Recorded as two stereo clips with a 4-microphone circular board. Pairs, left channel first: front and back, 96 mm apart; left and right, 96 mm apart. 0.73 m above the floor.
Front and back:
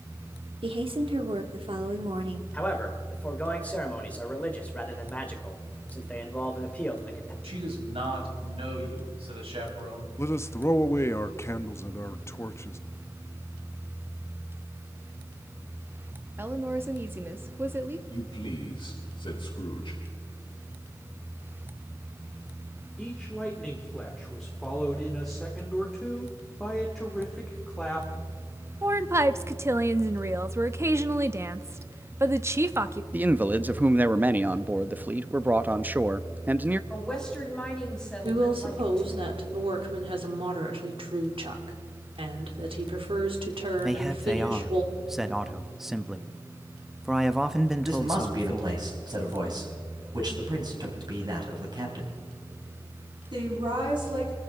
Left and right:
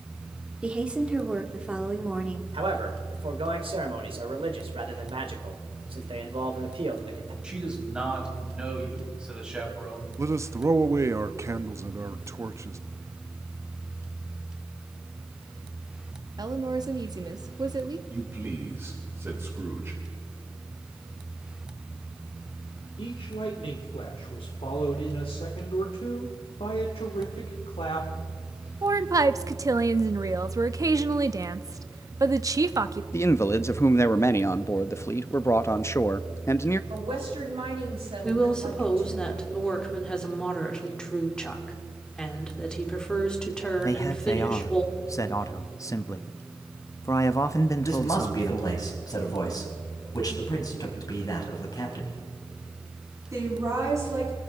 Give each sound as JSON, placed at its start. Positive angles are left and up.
{"t": 0.6, "sound": "a woman speaking", "azimuth_deg": -170, "distance_m": 1.4}
{"t": 2.5, "sound": "a man speaking", "azimuth_deg": -75, "distance_m": 2.5}
{"t": 7.4, "sound": "a man speaking", "azimuth_deg": -170, "distance_m": 4.0}
{"t": 10.2, "sound": "a man speaking", "azimuth_deg": -45, "distance_m": 0.6}
{"t": 16.4, "sound": "a woman speaking", "azimuth_deg": -120, "distance_m": 1.0}
{"t": 18.1, "sound": "a man speaking", "azimuth_deg": -25, "distance_m": 3.0}
{"t": 23.0, "sound": "a man speaking", "azimuth_deg": 85, "distance_m": 1.7}
{"t": 28.8, "sound": "a woman speaking", "azimuth_deg": -130, "distance_m": 0.6}
{"t": 33.1, "sound": "a man speaking", "azimuth_deg": 120, "distance_m": 0.5}
{"t": 36.9, "sound": "a woman speaking", "azimuth_deg": -80, "distance_m": 4.5}
{"t": 38.2, "sound": "a woman speaking", "azimuth_deg": 170, "distance_m": 2.0}
{"t": 43.8, "sound": "a man speaking", "azimuth_deg": 95, "distance_m": 0.7}
{"t": 47.8, "sound": "a man speaking", "azimuth_deg": 140, "distance_m": 3.5}
{"t": 53.3, "sound": "a woman speaking", "azimuth_deg": -150, "distance_m": 6.5}